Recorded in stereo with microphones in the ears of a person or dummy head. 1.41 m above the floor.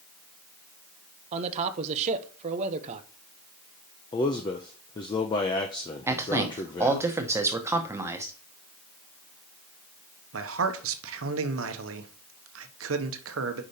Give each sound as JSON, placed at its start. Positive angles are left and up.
{"t": 1.3, "sound": "a man speaking", "side_deg": -40, "distance_m": 0.7}
{"t": 4.1, "sound": "a man speaking", "side_deg": 25, "distance_m": 0.6}
{"t": 6.1, "sound": "a man speaking", "side_deg": -15, "distance_m": 0.9}
{"t": 10.3, "sound": "a man speaking", "side_deg": -65, "distance_m": 0.9}